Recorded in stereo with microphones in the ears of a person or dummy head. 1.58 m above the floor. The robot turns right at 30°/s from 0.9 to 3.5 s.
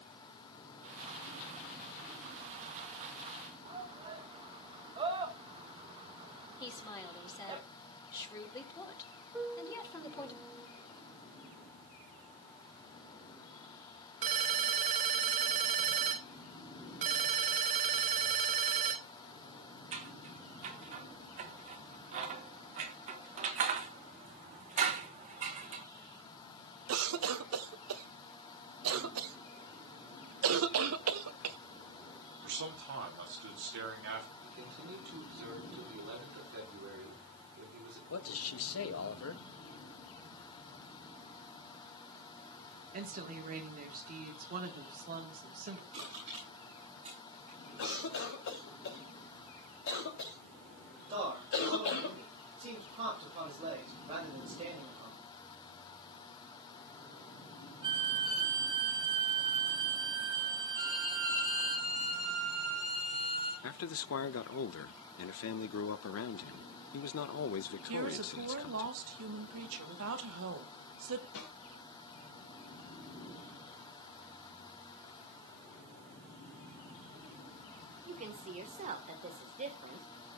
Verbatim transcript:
He smiled and said, "Shrewdly put, and yet from the point of..." For some time I stood staring at him. He continued to observe until the eleventh of February, when he was... What does she say, Oliver? Instantly reining their steeds, one of them slung some simple... Dar, seemed propped upon his legs, rather than standing upon them. After the squire got older, and a family grew up around him, he was not always victorious in his country. Here is a poor, lost human creature without a home. Sit... You can see yourself that this is different.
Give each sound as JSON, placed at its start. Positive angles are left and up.
{"t": 3.6, "sound": "a shout", "side_deg": -25, "distance_m": 1.7}
{"t": 6.6, "sound": "a woman speaking", "side_deg": 20, "distance_m": 2.5}
{"t": 9.3, "sound": "a piano", "side_deg": -5, "distance_m": 1.2}
{"t": 14.2, "sound": "a ringtone", "side_deg": -35, "distance_m": 0.7}
{"t": 19.9, "sound": "scissors", "side_deg": -35, "distance_m": 1.1}
{"t": 26.9, "sound": "a cough", "side_deg": -85, "distance_m": 1.1}
{"t": 32.4, "sound": "a man speaking", "side_deg": -60, "distance_m": 3.0}
{"t": 34.4, "sound": "a man speaking", "side_deg": -55, "distance_m": 5.0}
{"t": 38.1, "sound": "a man speaking", "side_deg": 80, "distance_m": 1.4}
{"t": 42.9, "sound": "a woman speaking", "side_deg": -40, "distance_m": 1.4}
{"t": 45.9, "sound": "crushing", "side_deg": -35, "distance_m": 9.0}
{"t": 47.8, "sound": "a cough", "side_deg": 65, "distance_m": 3.0}
{"t": 51.1, "sound": "a man speaking", "side_deg": -30, "distance_m": 8.0}
{"t": 57.8, "sound": "a violin", "side_deg": -25, "distance_m": 1.6}
{"t": 60.8, "sound": "a violin", "side_deg": -40, "distance_m": 9.0}
{"t": 63.6, "sound": "a man speaking", "side_deg": 70, "distance_m": 0.5}
{"t": 67.9, "sound": "a woman speaking", "side_deg": -80, "distance_m": 1.8}
{"t": 71.3, "sound": "a snare drum", "side_deg": 80, "distance_m": 5.0}
{"t": 78.1, "sound": "a woman speaking", "side_deg": -35, "distance_m": 1.6}